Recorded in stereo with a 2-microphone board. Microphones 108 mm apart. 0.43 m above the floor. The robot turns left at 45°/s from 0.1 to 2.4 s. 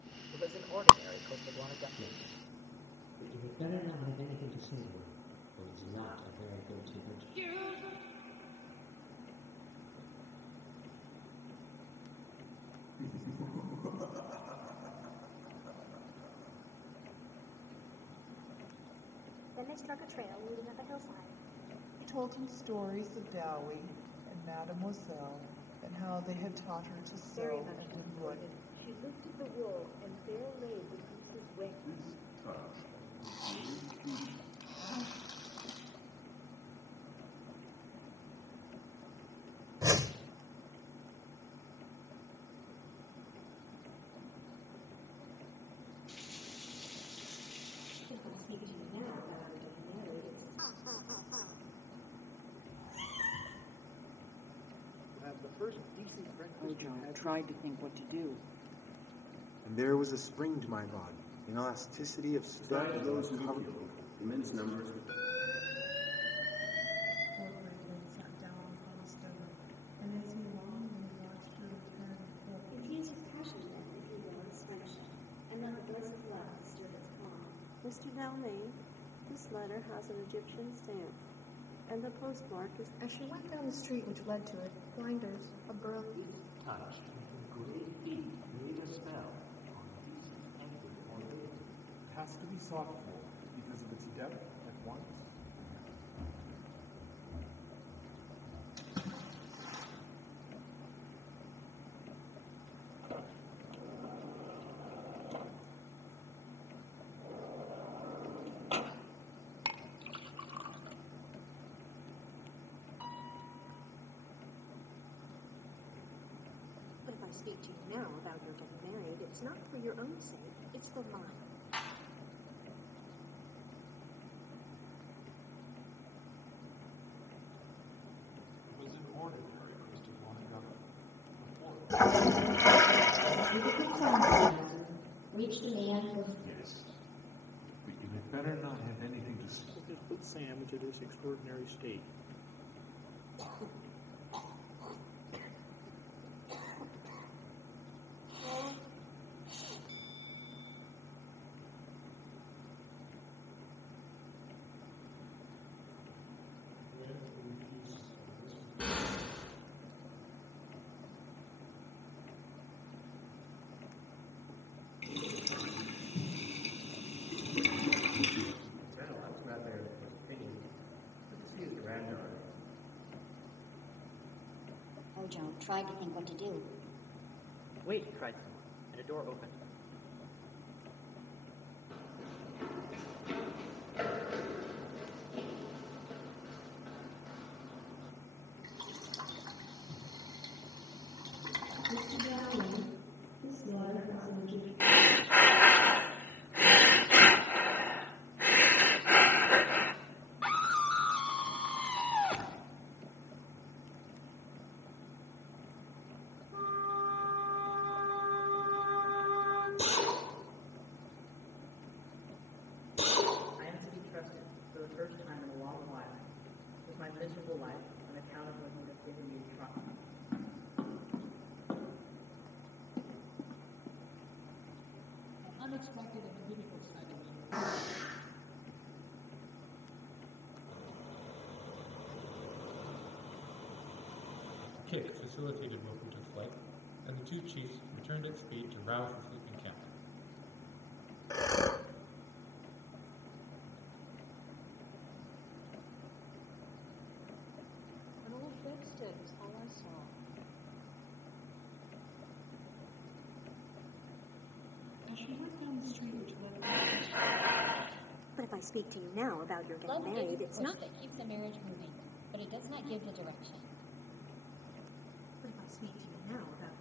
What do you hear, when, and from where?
0.3 s a man speaking: straight ahead, 1.3 m; by 1.9 s 70° right, 1.3 m
2.0 s a man speaking: 65° left (ahead or behind), 5.5 m; by 7.2 s 80° left, 5.5 m
7.3 s singing: 70° right (ahead or behind), 2 m
13.0 s laughter: 30° left (ahead or behind), 7 m
19.6 s a woman speaking: 30° right (ahead or behind), 1.4 m
22.0 s a woman speaking: 30° right (ahead or behind), 1.6 m
27.4 s a woman speaking: 20° left (ahead or behind), 1.1 m
31.8 s a man speaking: 40° left (ahead or behind), 5.5 m
33.2 s a squeak: 40° left (ahead or behind), 4 m
39.8 s a whoosh: 30° right (ahead or behind), 0.6 m
46.1 s a running tap: 5° left (ahead or behind), 7 m
48.1 s a woman speaking: 45° left (ahead or behind), 9.5 m
50.6 s laughter: 15° left (ahead or behind), 0.9 m
52.7 s a cat meowing: 80° left, 1.9 m
55.1 s a man speaking: 10° left (ahead or behind), 1.4 m
56.6 s a woman speaking: 20° right (ahead or behind), 0.7 m
59.6 s a man speaking: 25° left (ahead or behind), 0.8 m
62.6 s a man speaking: 25° right (ahead or behind), 6 m
65.1 s an alarm: 30° left (ahead or behind), 4.5 m
67.4 s a woman speaking: 35° right (ahead or behind), 6 m
72.7 s a woman speaking: 60° left (ahead or behind), 6.5 m
77.8 s a woman speaking: 25° left (ahead or behind), 1.1 m
83.0 s a woman speaking: 30° left (ahead or behind), 2 m
86.1 s a man speaking: 50° right (ahead or behind), 4 m
92.0 s a man speaking: 25° right (ahead or behind), 3 m
94.8 s running footsteps: 5° right (ahead or behind), 1.6 m; by 98.7 s 65° right (ahead or behind), 2.5 m
98.8 s a splash: 35° right (ahead or behind), 3.5 m
103.0 s a sliding door: 65° right (ahead or behind), 1.0 m
109.7 s a clink: 50° right (ahead or behind), 0.8 m
113.0 s a piano: 15° right (ahead or behind), 3.5 m
117.1 s a woman speaking: 45° right (ahead or behind), 1.3 m
121.7 s a clap: 10° left (ahead or behind), 3.5 m
128.7 s a man speaking: 55° left (ahead or behind), 3.5 m
131.9 s a toilet flushing: 30° left (ahead or behind), 0.6 m
133.5 s a woman speaking: 45° left (ahead or behind), 9 m
136.4 s a man speaking: 30° left (ahead or behind), 2.5 m
139.8 s a man speaking: 25° left (ahead or behind), 1.0 m
143.4 s throat clearing: 60° right (ahead or behind), 1.6 m
149.9 s a bell: 60° left (ahead or behind), 2 m
156.8 s a man speaking: 65° left (ahead or behind), 3.5 m
158.8 s an explosion: 10° left (ahead or behind), 4 m
165.0 s boiling: 80° left, 2 m
168.6 s a man speaking: 25° right (ahead or behind), 7.5 m
175.2 s a woman speaking: 60° right (ahead or behind), 1.8 m
177.8 s a man speaking: 20° left (ahead or behind), 0.9 m
181.9 s running footsteps: 5° right (ahead or behind), 4 m
188.6 s boiling: 40° right (ahead or behind), 1.6 m
191.9 s a woman speaking: 85° left, 9.5 m
194.8 s breathing: 15° left (ahead or behind), 0.8 m
200.4 s a scream: 10° left (ahead or behind), 1.3 m
206.5 s a flute: 70° right (ahead or behind), 1.4 m
209.8 s a drill: 70° left (ahead or behind), 5 m
213.6 s a man speaking: 20° right (ahead or behind), 7.5 m
219.8 s footsteps: 5° left (ahead or behind), 5 m; by 224.0 s 60° left (ahead or behind), 3 m
225.4 s a man speaking: 45° right (ahead or behind), 4 m
227.5 s a gunshot: centre (ahead or behind), 7 m
230.7 s a squeak: 70° left (ahead or behind), 4.5 m
234.8 s a man speaking: 65° left (ahead or behind), 2.5 m
241.3 s breathing: 30° left (ahead or behind), 0.6 m
248.2 s a woman speaking: 40° left (ahead or behind), 1.4 m
255.1 s a woman speaking: 70° right (ahead or behind), 3.5 m
256.6 s breathing: 20° right (ahead or behind), 2.5 m
258.4 s a woman speaking: 25° right (ahead or behind), 0.7 m
259.9 s a woman speaking: 60° right (ahead or behind), 2 m
265.4 s a woman speaking: 35° left (ahead or behind), 4 m